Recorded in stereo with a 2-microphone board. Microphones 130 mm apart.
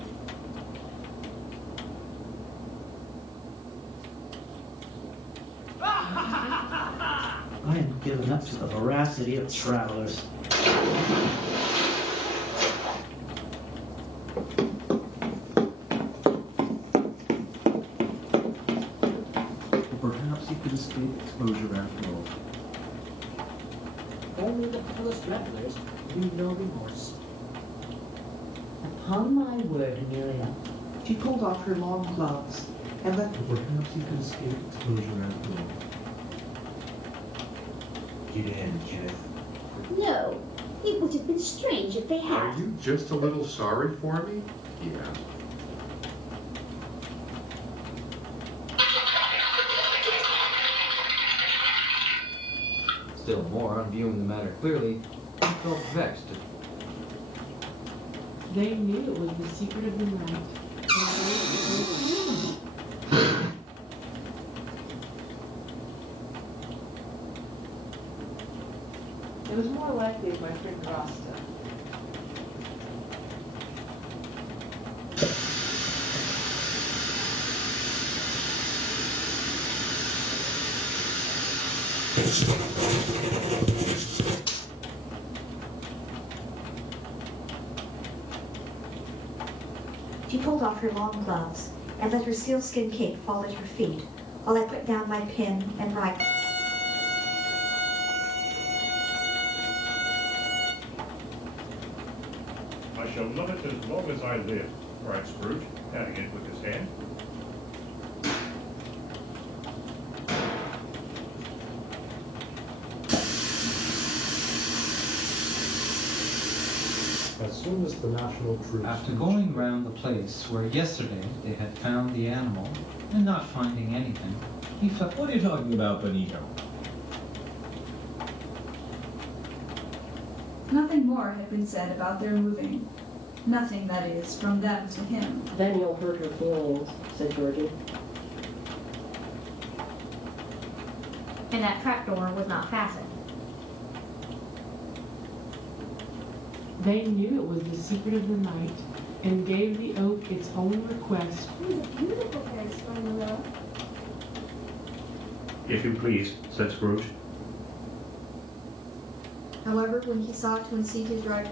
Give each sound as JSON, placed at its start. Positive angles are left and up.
{"t": 5.8, "sound": "laughter", "side_deg": 20, "distance_m": 1.1}
{"t": 7.6, "sound": "a man speaking", "side_deg": -5, "distance_m": 1.6}
{"t": 10.5, "sound": "a splash", "side_deg": -50, "distance_m": 2.5}
{"t": 14.4, "sound": "running footsteps", "side_deg": -10, "distance_m": 1.6}
{"t": 19.9, "sound": "a man speaking", "side_deg": 0, "distance_m": 1.0}
{"t": 24.4, "sound": "a man speaking", "side_deg": -30, "distance_m": 2.0}
{"t": 28.8, "sound": "a woman speaking", "side_deg": -25, "distance_m": 2.5}
{"t": 31.1, "sound": "a woman speaking", "side_deg": 5, "distance_m": 1.2}
{"t": 33.4, "sound": "a man speaking", "side_deg": -20, "distance_m": 2.5}
{"t": 38.3, "sound": "a man speaking", "side_deg": -55, "distance_m": 3.5}
{"t": 39.9, "sound": "a woman speaking", "side_deg": -45, "distance_m": 1.8}
{"t": 42.3, "sound": "a man speaking", "side_deg": 0, "distance_m": 1.6}
{"t": 48.8, "sound": "typing on a keyboard", "side_deg": -40, "distance_m": 1.2}
{"t": 53.2, "sound": "a man speaking", "side_deg": 10, "distance_m": 1.5}
{"t": 55.4, "sound": "a crack", "side_deg": -45, "distance_m": 1.8}
{"t": 58.5, "sound": "a woman speaking", "side_deg": -40, "distance_m": 2.0}
{"t": 60.9, "sound": "a cupboard door", "side_deg": -50, "distance_m": 0.9}
{"t": 63.1, "sound": "breathing", "side_deg": -45, "distance_m": 0.7}
{"t": 69.5, "sound": "a woman speaking", "side_deg": -55, "distance_m": 3.0}
{"t": 75.2, "sound": "a running tap", "side_deg": 10, "distance_m": 1.4}
{"t": 82.2, "sound": "writing", "side_deg": -55, "distance_m": 0.6}
{"t": 84.5, "sound": "a dropped coin", "side_deg": 45, "distance_m": 0.5}
{"t": 90.3, "sound": "a woman speaking", "side_deg": -15, "distance_m": 3.0}
{"t": 96.2, "sound": "a violin", "side_deg": -60, "distance_m": 0.7}
{"t": 103.0, "sound": "a man speaking", "side_deg": -30, "distance_m": 3.0}
{"t": 108.2, "sound": "a gunshot", "side_deg": 25, "distance_m": 1.7}
{"t": 113.1, "sound": "a running tap", "side_deg": -10, "distance_m": 1.2}
{"t": 117.4, "sound": "a man speaking", "side_deg": 35, "distance_m": 1.7}
{"t": 118.8, "sound": "a man speaking", "side_deg": -30, "distance_m": 3.0}
{"t": 125.2, "sound": "a man speaking", "side_deg": -30, "distance_m": 3.0}
{"t": 130.7, "sound": "a woman speaking", "side_deg": -25, "distance_m": 1.7}
{"t": 135.5, "sound": "a woman speaking", "side_deg": -45, "distance_m": 2.5}
{"t": 141.5, "sound": "a woman speaking", "side_deg": -20, "distance_m": 1.8}
{"t": 146.8, "sound": "a woman speaking", "side_deg": -25, "distance_m": 1.3}
{"t": 151.6, "sound": "a woman speaking", "side_deg": -30, "distance_m": 1.6}
{"t": 155.7, "sound": "a man speaking", "side_deg": -15, "distance_m": 1.7}
{"t": 159.7, "sound": "a woman speaking", "side_deg": -35, "distance_m": 1.7}